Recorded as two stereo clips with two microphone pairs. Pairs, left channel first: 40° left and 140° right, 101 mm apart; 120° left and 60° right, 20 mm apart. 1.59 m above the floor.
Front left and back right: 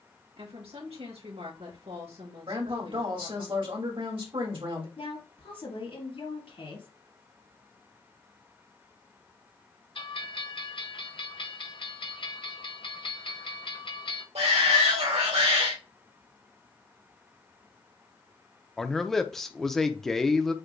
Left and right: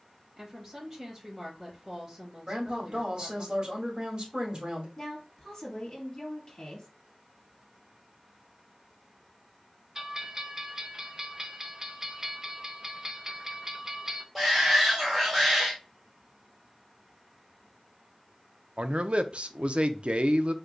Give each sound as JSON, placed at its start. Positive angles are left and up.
{"t": 0.4, "sound": "a woman speaking", "azimuth_deg": -135, "distance_m": 2.5}
{"t": 2.5, "sound": "a woman speaking", "azimuth_deg": -115, "distance_m": 2.5}
{"t": 5.0, "sound": "a woman speaking", "azimuth_deg": 60, "distance_m": 4.0}
{"t": 9.9, "sound": "a bell", "azimuth_deg": 5, "distance_m": 0.8}
{"t": 14.3, "sound": "a shout", "azimuth_deg": -145, "distance_m": 1.0}
{"t": 18.8, "sound": "a man speaking", "azimuth_deg": -50, "distance_m": 0.6}